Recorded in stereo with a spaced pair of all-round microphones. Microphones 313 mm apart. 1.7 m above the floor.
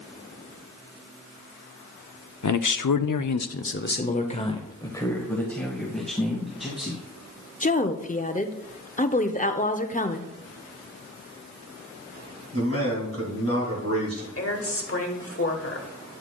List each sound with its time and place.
2.4 s a man speaking: 65° left (ahead or behind), 0.6 m; by 7.0 s centre (ahead or behind), 2.5 m
7.6 s a woman speaking: 25° left (ahead or behind), 0.7 m
12.5 s a man speaking: 50° right (ahead or behind), 3 m
14.4 s a woman speaking: 45° left (ahead or behind), 1.4 m